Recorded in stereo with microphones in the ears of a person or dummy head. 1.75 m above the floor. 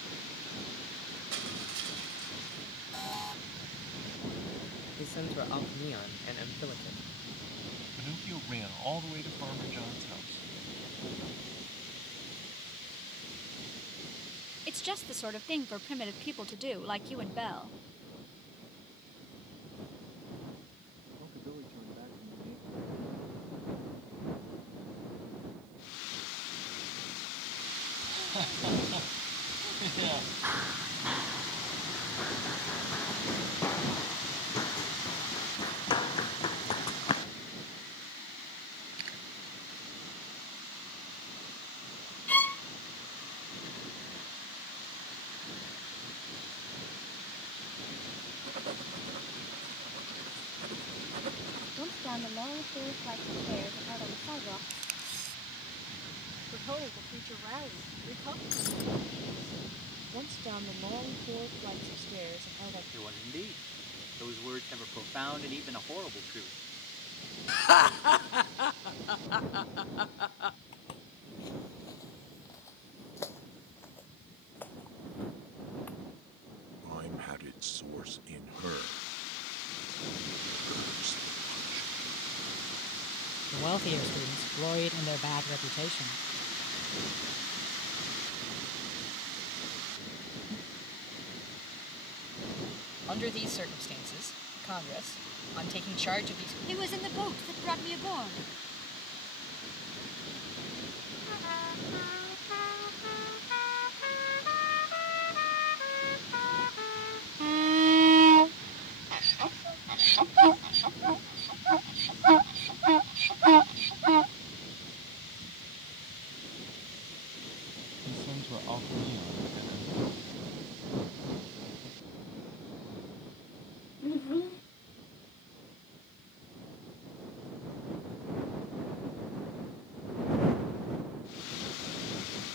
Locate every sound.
1.3 s crushing: 75° right (ahead or behind)
2.9 s an alarm: 5° left (ahead or behind)
5.0 s a man speaking: 45° left (ahead or behind)
8.0 s a man speaking: 15° right (ahead or behind)
14.7 s a woman speaking: centre (ahead or behind)
21.2 s a man speaking: 45° right (ahead or behind)
28.0 s laughter: 35° right (ahead or behind)
30.4 s running footsteps: 10° right (ahead or behind); by 37.3 s 30° left (ahead or behind)
38.9 s cutlery clinking: 80° right
42.3 s a violin: 10° left (ahead or behind)
48.4 s writing: 30° right (ahead or behind)
51.8 s a woman speaking: centre (ahead or behind)
54.7 s tape being pulled: 45° right (ahead or behind)
56.5 s a woman speaking: 20° right (ahead or behind)
58.5 s breaking glass: 65° left (ahead or behind)
60.1 s a woman speaking: 40° right (ahead or behind)
62.9 s a man speaking: 5° right (ahead or behind)
67.5 s laughter: 60° left (ahead or behind)
70.7 s footsteps: 20° left (ahead or behind); by 76.0 s 10° left (ahead or behind)
76.8 s a man speaking: 70° right (ahead or behind)
83.5 s a man speaking: 35° left (ahead or behind)
90.5 s a snare drum: 15° right (ahead or behind)
93.1 s a man speaking: 5° left (ahead or behind)
96.7 s a woman speaking: centre (ahead or behind)
101.3 s a trumpet: 55° left (ahead or behind)
107.4 s a shout: 45° right (ahead or behind)
118.1 s a man speaking: 30° right (ahead or behind)
124.0 s a child speaking: 20° left (ahead or behind)